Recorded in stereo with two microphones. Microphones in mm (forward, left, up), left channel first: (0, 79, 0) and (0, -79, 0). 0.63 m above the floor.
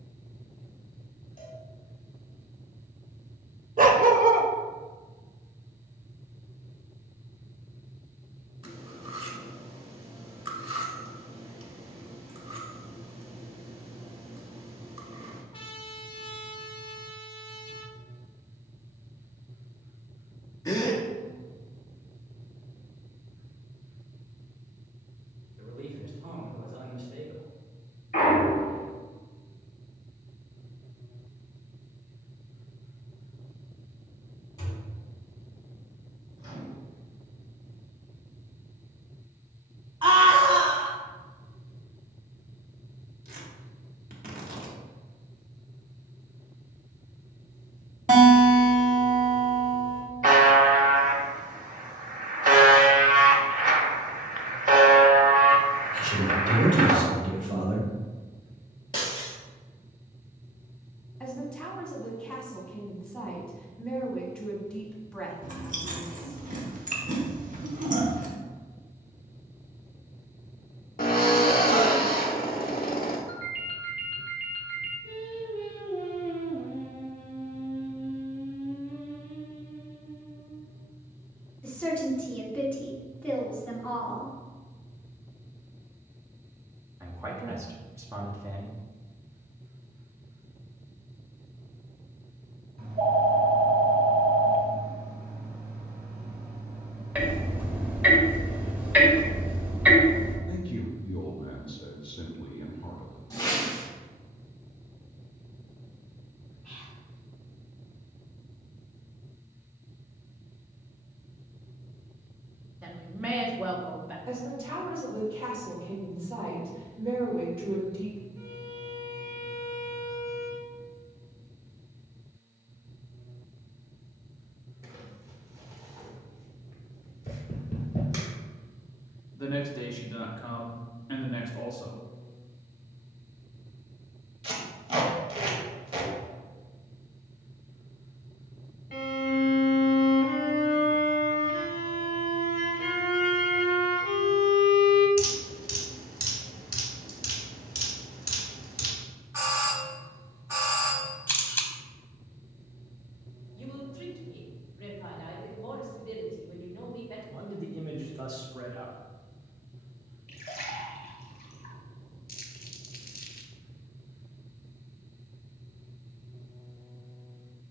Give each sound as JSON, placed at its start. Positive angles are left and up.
{"t": 1.4, "sound": "a cowbell", "side_deg": 55, "distance_m": 1.4}
{"t": 3.8, "sound": "a dog barking", "side_deg": -60, "distance_m": 0.5}
{"t": 8.6, "sound": "cutlery clinking", "side_deg": -35, "distance_m": 1.0}
{"t": 15.5, "sound": "a trumpet", "side_deg": 35, "distance_m": 0.7}
{"t": 20.6, "sound": "a gasp", "side_deg": 20, "distance_m": 0.7}
{"t": 25.6, "sound": "a man speaking", "side_deg": -55, "distance_m": 1.6}
{"t": 28.1, "sound": "a clunk", "side_deg": 65, "distance_m": 1.5}
{"t": 34.6, "sound": "a thud", "side_deg": 25, "distance_m": 2.0}
{"t": 36.4, "sound": "a microwave", "side_deg": -25, "distance_m": 1.7}
{"t": 40.0, "sound": "a scream", "side_deg": -30, "distance_m": 1.2}
{"t": 43.2, "sound": "tearing paper", "side_deg": -65, "distance_m": 1.0}
{"t": 48.1, "sound": "a guitar", "side_deg": -55, "distance_m": 1.1}
{"t": 50.2, "sound": "a buzzer", "side_deg": -55, "distance_m": 0.7}
{"t": 55.9, "sound": "a man speaking", "side_deg": -55, "distance_m": 1.8}
{"t": 58.9, "sound": "breaking glass", "side_deg": 30, "distance_m": 1.5}
{"t": 61.2, "sound": "a woman speaking", "side_deg": 5, "distance_m": 1.0}
{"t": 65.4, "sound": "chewing", "side_deg": -55, "distance_m": 0.8}
{"t": 71.0, "sound": "a drill", "side_deg": 70, "distance_m": 0.7}
{"t": 73.3, "sound": "a ringtone", "side_deg": 35, "distance_m": 0.9}
{"t": 75.0, "sound": "singing", "side_deg": 70, "distance_m": 2.0}
{"t": 81.6, "sound": "a woman speaking", "side_deg": 10, "distance_m": 1.3}
{"t": 87.0, "sound": "a man speaking", "side_deg": -15, "distance_m": 0.9}
{"t": 92.8, "sound": "a phone ringing", "side_deg": -80, "distance_m": 1.1}
{"t": 97.2, "sound": "ticking", "side_deg": -10, "distance_m": 0.8}
{"t": 100.5, "sound": "a man speaking", "side_deg": 35, "distance_m": 0.6}
{"t": 103.3, "sound": "a whoosh", "side_deg": 25, "distance_m": 1.2}
{"t": 106.6, "sound": "whispering", "side_deg": 5, "distance_m": 1.2}
{"t": 112.8, "sound": "a woman speaking", "side_deg": -10, "distance_m": 0.8}
{"t": 114.3, "sound": "a woman speaking", "side_deg": -35, "distance_m": 1.9}
{"t": 118.4, "sound": "a violin", "side_deg": -10, "distance_m": 1.5}
{"t": 124.8, "sound": "crumpling", "side_deg": -20, "distance_m": 1.1}
{"t": 127.3, "sound": "knocking", "side_deg": 60, "distance_m": 0.7}
{"t": 129.3, "sound": "a man speaking", "side_deg": 25, "distance_m": 0.8}
{"t": 134.4, "sound": "tape being pulled", "side_deg": -35, "distance_m": 0.9}
{"t": 138.9, "sound": "a violin", "side_deg": 65, "distance_m": 0.7}
{"t": 145.2, "sound": "dripping", "side_deg": -75, "distance_m": 1.4}
{"t": 149.3, "sound": "a doorbell", "side_deg": -15, "distance_m": 1.2}
{"t": 151.3, "sound": "a camera shutter", "side_deg": 15, "distance_m": 0.5}
{"t": 153.6, "sound": "a woman speaking", "side_deg": 30, "distance_m": 1.7}
{"t": 157.3, "sound": "a man speaking", "side_deg": -25, "distance_m": 0.6}
{"t": 160.3, "sound": "a splash", "side_deg": 80, "distance_m": 0.9}
{"t": 162.3, "sound": "crumpling", "side_deg": 70, "distance_m": 0.6}